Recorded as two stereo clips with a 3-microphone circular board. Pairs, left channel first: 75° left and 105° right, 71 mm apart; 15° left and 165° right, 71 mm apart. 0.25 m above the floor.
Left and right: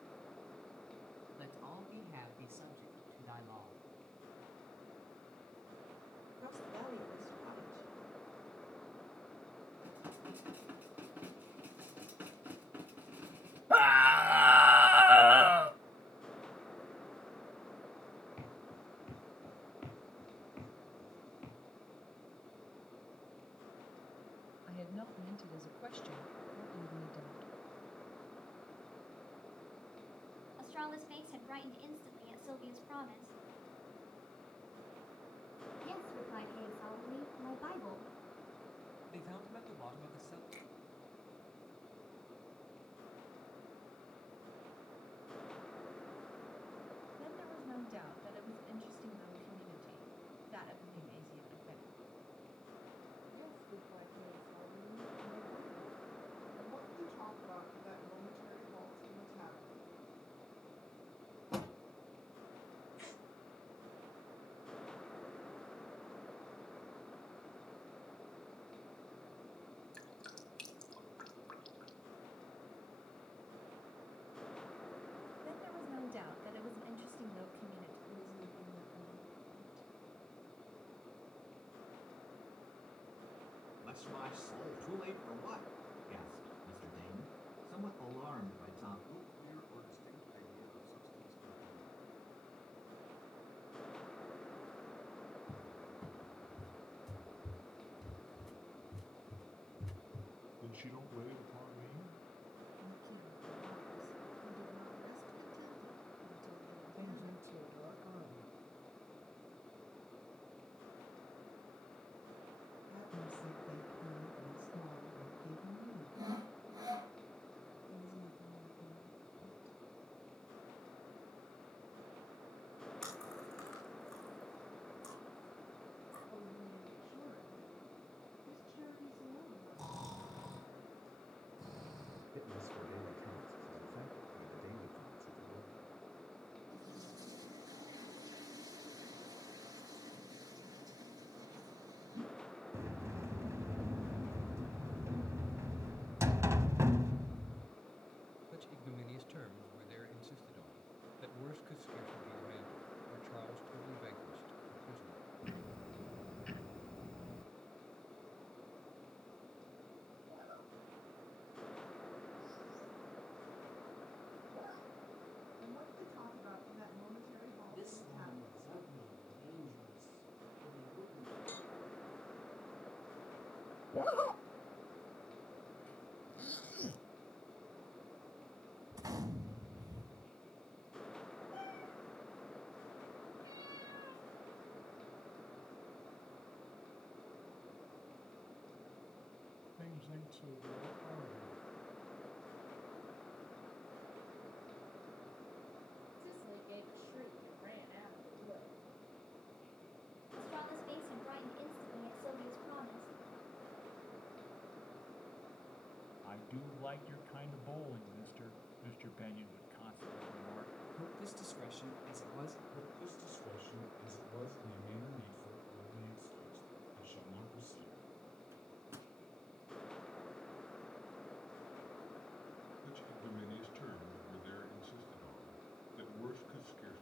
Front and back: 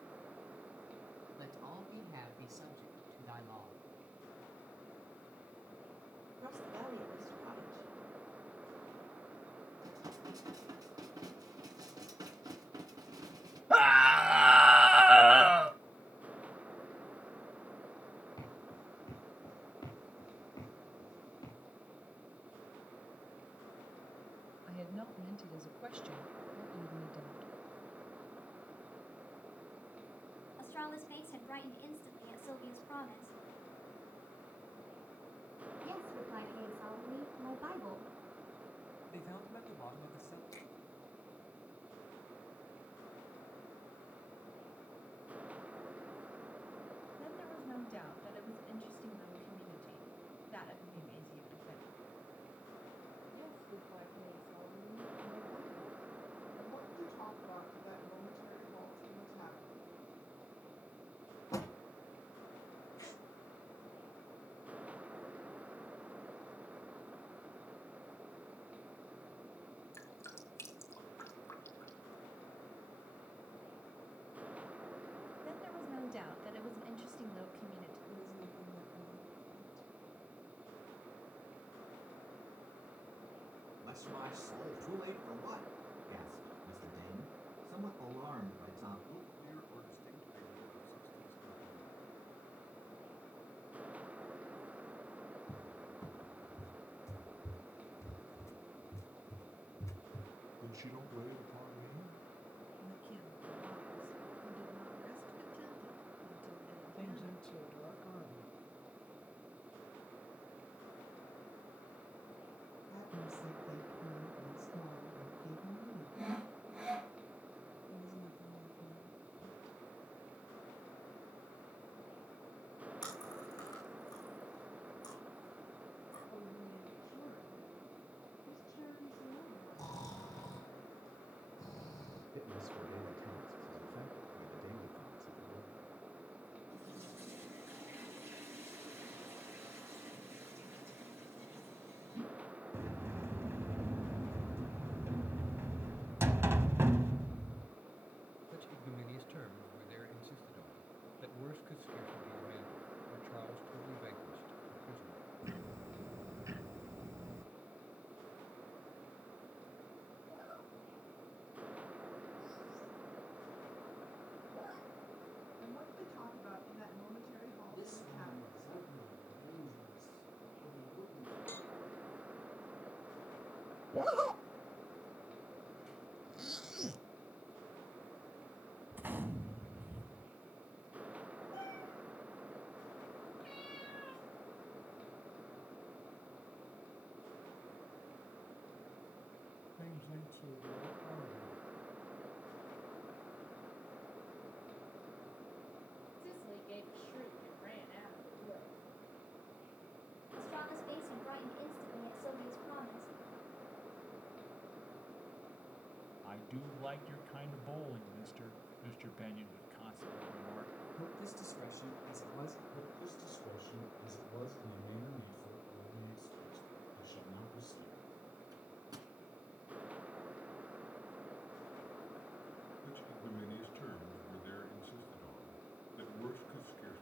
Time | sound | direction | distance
1.4 | a man speaking | 165° right | 3 m
6.4 | a woman speaking | 155° right | 5 m
9.8 | dishes clattering | 165° right | 1.9 m
13.7 | a scream | 105° right | 1.0 m
18.4 | footsteps | 5° right | 10 m
24.7 | a woman speaking | 135° left | 1.1 m
30.6 | a woman speaking | 35° right | 2.5 m
35.8 | a woman speaking | 145° left | 2.5 m
39.1 | a man speaking | 10° right | 1.7 m
40.5 | a finger snap | 20° right | 8 m
47.2 | a woman speaking | 45° right | 1.8 m
53.3 | a woman speaking | 135° right | 4.5 m
56.5 | a woman speaking | 10° right | 7 m
61.5 | a door slam | 15° right | 2.5 m
63.0 | tearing paper | 15° right | 9 m
69.9 | dripping | straight ahead | 1.8 m
75.4 | a woman speaking | 105° right | 1.4 m
78.1 | a woman speaking | 25° right | 5.5 m
83.8 | a man speaking | 175° right | 3 m
89.1 | a man speaking | 55° left | 1.7 m
95.5 | a cupboard door | 10° right | 1.3 m
100.6 | a man speaking | 170° right | 2.0 m
102.8 | a woman speaking | 105° right | 2.5 m
107.0 | a man speaking | 65° right | 2 m
112.9 | a woman speaking | 35° right | 8 m
116.2 | sawing | 90° right | 2.5 m
117.9 | a woman speaking | 35° left | 2 m
123.0 | chewing | 5° right | 6 m
126.3 | a woman speaking | 20° right | 9.5 m
129.7 | snoring | 15° right | 3 m
132.3 | a man speaking | 145° right | 4 m
136.7 | a toilet flushing | 115° right | 5.5 m
142.7 | a sliding door | 130° right | 0.9 m
148.5 | a man speaking | straight behind | 1.0 m
155.4 | ticking | 155° left | 3.5 m
160.3 | a zipper | 85° right | 3.5 m
165.6 | a woman speaking | 60° right | 2 m
167.7 | a woman speaking | 5° right | 8 m
171.5 | a cowbell | 40° left | 0.7 m
173.9 | a zipper | 120° left | 0.5 m
178.9 | a gunshot | 110° right | 0.6 m
181.5 | a cat meowing | 5° left | 9.5 m
183.4 | a cat meowing | 75° right | 3.5 m
189.8 | a man speaking | 30° right | 1.7 m
196.2 | a woman speaking | 55° right | 4.5 m
200.3 | a woman speaking | 40° right | 6 m
206.2 | a man speaking | 115° left | 1.2 m
211.0 | a man speaking | 15° right | 1.9 m
212.7 | a man speaking | straight ahead | 6.5 m
218.5 | a microwave | 150° right | 2 m
222.8 | a man speaking | 15° left | 1.7 m